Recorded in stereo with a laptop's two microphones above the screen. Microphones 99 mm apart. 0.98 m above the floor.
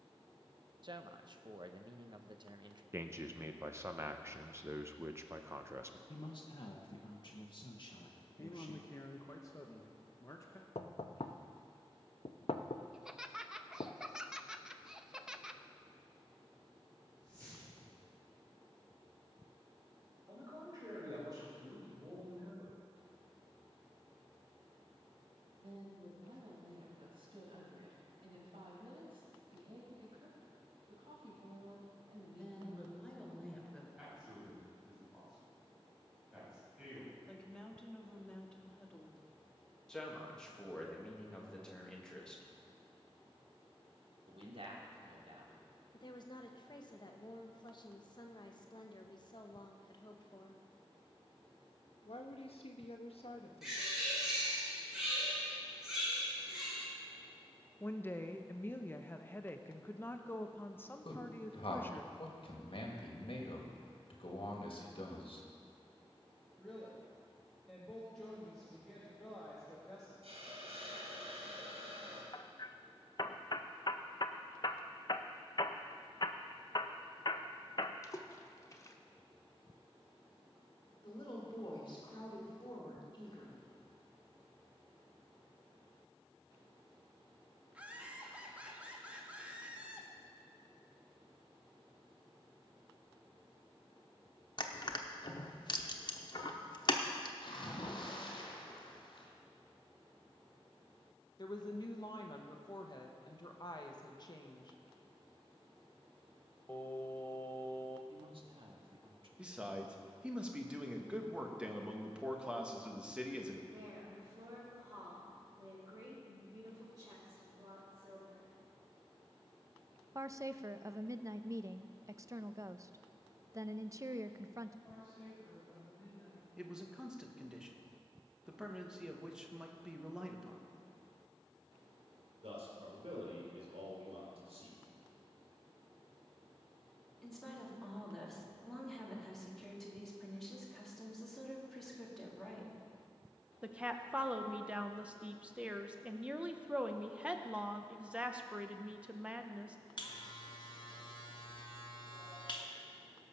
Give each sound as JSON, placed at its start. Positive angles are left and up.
{"t": 0.8, "sound": "a man speaking", "side_deg": -50, "distance_m": 0.7}
{"t": 2.9, "sound": "a man speaking", "side_deg": -25, "distance_m": 0.7}
{"t": 6.1, "sound": "a man speaking", "side_deg": 50, "distance_m": 0.9}
{"t": 8.4, "sound": "a man speaking", "side_deg": 30, "distance_m": 0.6}
{"t": 10.8, "sound": "knocking", "side_deg": 80, "distance_m": 0.6}
{"t": 12.9, "sound": "laughter", "side_deg": -5, "distance_m": 0.7}
{"t": 17.2, "sound": "a whoosh", "side_deg": 10, "distance_m": 5.5}
{"t": 20.3, "sound": "a man speaking", "side_deg": -40, "distance_m": 4.5}
{"t": 25.6, "sound": "a woman speaking", "side_deg": -60, "distance_m": 5.5}
{"t": 32.3, "sound": "a woman speaking", "side_deg": 10, "distance_m": 4.5}
{"t": 34.0, "sound": "a man speaking", "side_deg": -10, "distance_m": 5.5}
{"t": 37.3, "sound": "a woman speaking", "side_deg": 10, "distance_m": 2.0}
{"t": 39.9, "sound": "a man speaking", "side_deg": 5, "distance_m": 1.5}
{"t": 44.3, "sound": "a man speaking", "side_deg": -75, "distance_m": 2.5}
{"t": 45.9, "sound": "a woman speaking", "side_deg": 45, "distance_m": 1.0}
{"t": 52.0, "sound": "a woman speaking", "side_deg": 70, "distance_m": 1.1}
{"t": 53.6, "sound": "a bird", "side_deg": -5, "distance_m": 4.0}
{"t": 57.8, "sound": "a woman speaking", "side_deg": 20, "distance_m": 0.8}
{"t": 61.0, "sound": "a man speaking", "side_deg": 60, "distance_m": 1.7}
{"t": 66.6, "sound": "a woman speaking", "side_deg": 5, "distance_m": 1.4}
{"t": 70.2, "sound": "a hiss", "side_deg": -80, "distance_m": 2.5}
{"t": 72.3, "sound": "hammering", "side_deg": 45, "distance_m": 0.6}
{"t": 78.0, "sound": "a splash", "side_deg": 30, "distance_m": 0.7}
{"t": 81.0, "sound": "a woman speaking", "side_deg": 40, "distance_m": 2.5}
{"t": 87.7, "sound": "laughter", "side_deg": -10, "distance_m": 1.9}
{"t": 94.6, "sound": "crushing", "side_deg": 45, "distance_m": 0.8}
{"t": 97.4, "sound": "a splash", "side_deg": 55, "distance_m": 2.0}
{"t": 101.4, "sound": "a woman speaking", "side_deg": 45, "distance_m": 1.0}
{"t": 106.7, "sound": "singing", "side_deg": 20, "distance_m": 0.8}
{"t": 108.1, "sound": "a man speaking", "side_deg": -55, "distance_m": 1.8}
{"t": 109.4, "sound": "a man speaking", "side_deg": -10, "distance_m": 1.0}
{"t": 113.7, "sound": "a woman speaking", "side_deg": -40, "distance_m": 3.5}
{"t": 120.2, "sound": "a woman speaking", "side_deg": -30, "distance_m": 0.5}
{"t": 124.8, "sound": "a woman speaking", "side_deg": 15, "distance_m": 6.0}
{"t": 126.6, "sound": "a man speaking", "side_deg": -10, "distance_m": 1.0}
{"t": 132.4, "sound": "a man speaking", "side_deg": -80, "distance_m": 3.5}
{"t": 137.2, "sound": "a woman speaking", "side_deg": 0, "distance_m": 1.8}
{"t": 143.6, "sound": "a woman speaking", "side_deg": -10, "distance_m": 0.7}
{"t": 150.0, "sound": "a buzzer", "side_deg": 50, "distance_m": 1.2}